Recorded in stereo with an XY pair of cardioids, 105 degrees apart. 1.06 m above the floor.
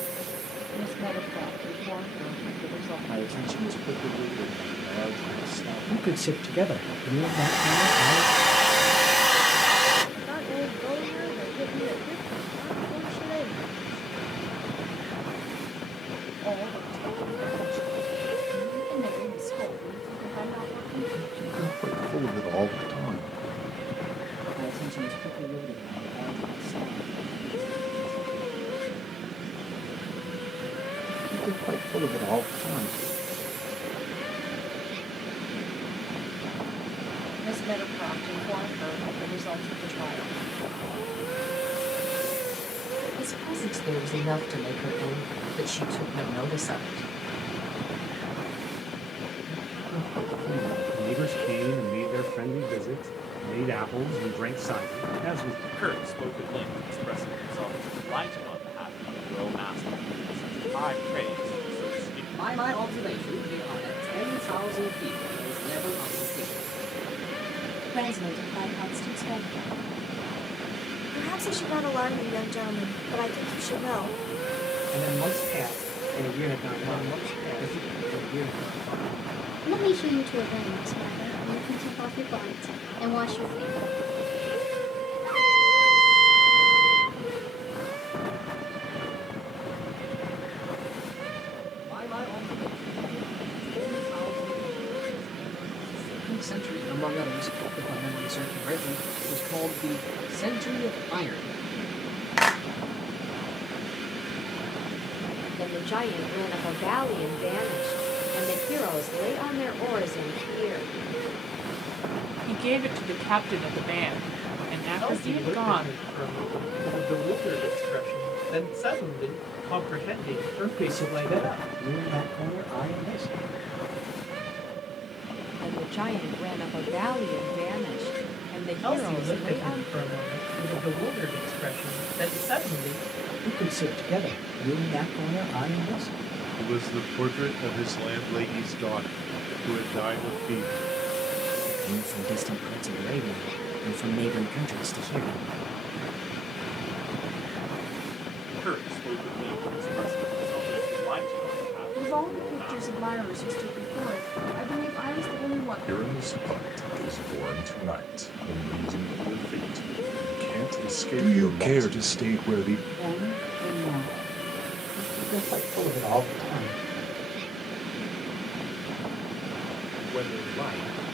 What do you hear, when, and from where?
0.8 s a woman speaking: 20° left, 0.6 m
3.1 s a man speaking: 55° right, 1.0 m
5.9 s a man speaking: 10° left, 0.7 m
7.2 s a hair dryer: straight ahead, 1.5 m
10.1 s a woman speaking: 15° left, 0.6 m
16.2 s a woman speaking: 65° right, 0.7 m
21.1 s a man speaking: 5° right, 0.7 m
24.6 s a man speaking: 65° right, 1.5 m
31.1 s a man speaking: 20° right, 0.8 m
37.4 s a woman speaking: 15° right, 1.1 m
43.2 s a woman speaking: straight ahead, 1.4 m
49.5 s a man speaking: 25° left, 1.0 m
50.9 s a man speaking: 45° right, 0.5 m
55.6 s a man speaking: 25° left, 0.6 m
62.3 s a man speaking: 60° right, 1.4 m
67.9 s a woman speaking: 40° right, 1.4 m
71.1 s a woman speaking: 40° left, 0.9 m
74.9 s a man speaking: 50° right, 1.4 m
76.8 s a man speaking: 55° left, 0.6 m
79.7 s a woman speaking: 70° left, 0.7 m
85.2 s a trumpet: 55° right, 1.1 m
91.8 s a man speaking: straight ahead, 1.6 m
96.3 s a man speaking: 15° right, 0.9 m
102.4 s a clap: 5° right, 0.6 m
105.6 s a woman speaking: 50° left, 0.8 m
112.5 s a woman speaking: 65° right, 0.7 m
115.0 s a woman speaking: 70° left, 1.0 m
120.6 s a man speaking: 65° right, 1.4 m
125.6 s a woman speaking: 5° left, 0.6 m
128.8 s a woman speaking: straight ahead, 1.5 m
133.4 s a man speaking: 30° right, 1.1 m
136.6 s a man speaking: 45° right, 0.5 m
141.7 s a man speaking: 45° right, 0.6 m
148.5 s a man speaking: 20° right, 1.1 m
151.9 s a woman speaking: 15° right, 1.0 m
155.9 s a man speaking: 20° right, 1.2 m
161.2 s a man speaking: 35° right, 0.6 m
162.9 s a woman speaking: 10° left, 1.2 m
165.0 s a man speaking: 65° right, 1.2 m
170.1 s a man speaking: 5° right, 1.2 m